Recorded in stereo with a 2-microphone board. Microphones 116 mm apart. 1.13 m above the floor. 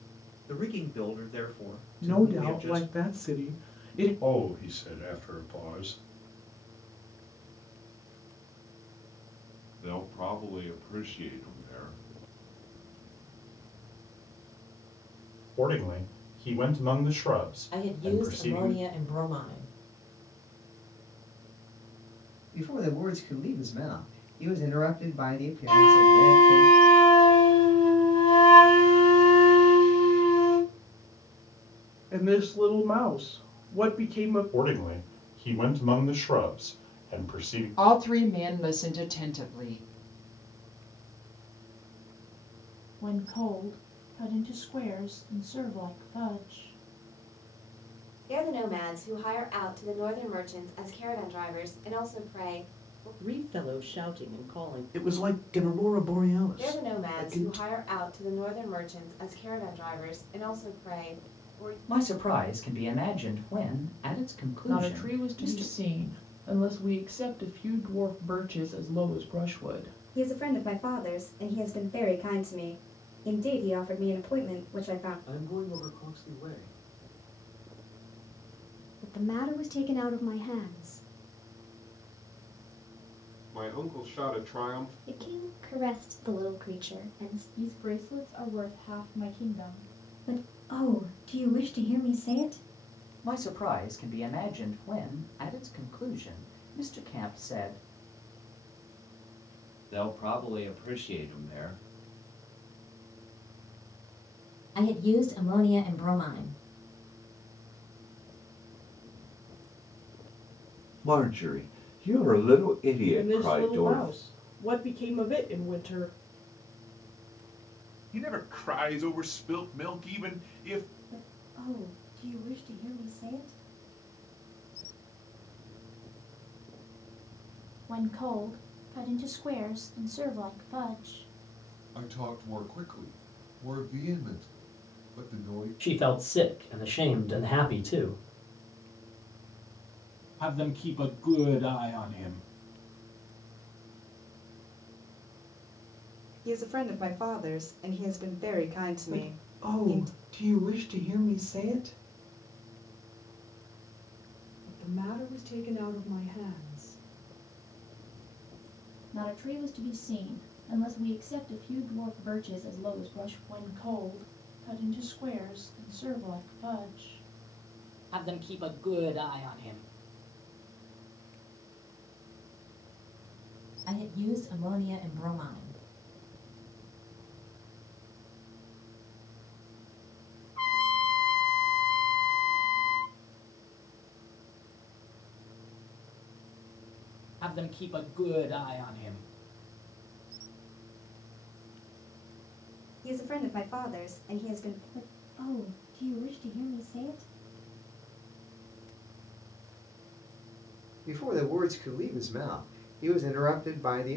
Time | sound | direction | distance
0.5 | a man speaking | 60° left (ahead or behind) | 1.1 m
2.0 | a woman speaking | 5° left (ahead or behind) | 0.6 m
4.2 | a man speaking | 15° left (ahead or behind) | 0.9 m
9.8 | a man speaking | 70° left (ahead or behind) | 0.8 m
15.6 | a man speaking | 60° left (ahead or behind) | 1.1 m
17.7 | a woman speaking | 70° left (ahead or behind) | 1.2 m
22.5 | a man speaking | 70° left (ahead or behind) | 1.2 m
25.7 | a flute | 45° left (ahead or behind) | 1.1 m
32.1 | a woman speaking | 10° right (ahead or behind) | 0.5 m
34.5 | a man speaking | 70° left (ahead or behind) | 1.2 m
37.8 | a woman speaking | 35° left (ahead or behind) | 0.7 m
43.0 | a woman speaking | 60° left (ahead or behind) | 1.4 m
48.3 | a woman speaking | 60° left (ahead or behind) | 1.2 m
53.2 | a woman speaking | 55° right (ahead or behind) | 0.5 m
54.9 | a man speaking | 10° right (ahead or behind) | 0.8 m
56.6 | a woman speaking | 50° left (ahead or behind) | 1.3 m
61.9 | a man speaking | 55° left (ahead or behind) | 1.0 m
64.7 | a woman speaking | 20° right (ahead or behind) | 0.9 m
70.2 | a woman speaking | 45° left (ahead or behind) | 0.9 m
75.3 | a man speaking | 50° left (ahead or behind) | 1.2 m
79.0 | a woman speaking | 30° left (ahead or behind) | 0.5 m
83.5 | a man speaking | centre (ahead or behind) | 0.7 m
85.1 | a woman speaking | 40° right (ahead or behind) | 0.6 m
87.6 | a woman speaking | 55° left (ahead or behind) | 1.4 m
90.3 | a woman speaking | 60° left (ahead or behind) | 0.9 m
93.2 | a man speaking | 35° left (ahead or behind) | 0.9 m
99.9 | a man speaking | 75° left (ahead or behind) | 0.9 m
104.8 | a woman speaking | 50° left (ahead or behind) | 1.4 m
111.0 | a man speaking | 90° left | 0.6 m
113.1 | a woman speaking | 80° left | 0.6 m
118.1 | a man speaking | 5° right (ahead or behind) | 0.6 m
121.1 | a woman speaking | 45° right (ahead or behind) | 0.9 m
127.9 | a woman speaking | 30° right (ahead or behind) | 0.5 m
131.9 | a man speaking | 55° right (ahead or behind) | 0.7 m
135.8 | a man speaking | 60° left (ahead or behind) | 1.0 m
140.4 | a man speaking | 55° left (ahead or behind) | 1.5 m
146.4 | a woman speaking | 35° right (ahead or behind) | 0.6 m
149.1 | a woman speaking | 40° right (ahead or behind) | 0.7 m
154.7 | a woman speaking | 75° left (ahead or behind) | 1.1 m
159.1 | a woman speaking | 50° left (ahead or behind) | 1.5 m
163.5 | a woman speaking | 40° right (ahead or behind) | 0.8 m
168.1 | a man speaking | 50° right (ahead or behind) | 0.6 m
173.9 | a woman speaking | 30° right (ahead or behind) | 1.1 m
180.6 | a trumpet | 65° left (ahead or behind) | 0.9 m
187.4 | a man speaking | 50° left (ahead or behind) | 0.6 m
193.0 | a woman speaking | 25° left (ahead or behind) | 0.8 m
194.9 | a woman speaking | 55° left (ahead or behind) | 1.4 m
201.1 | a man speaking | 25° right (ahead or behind) | 0.7 m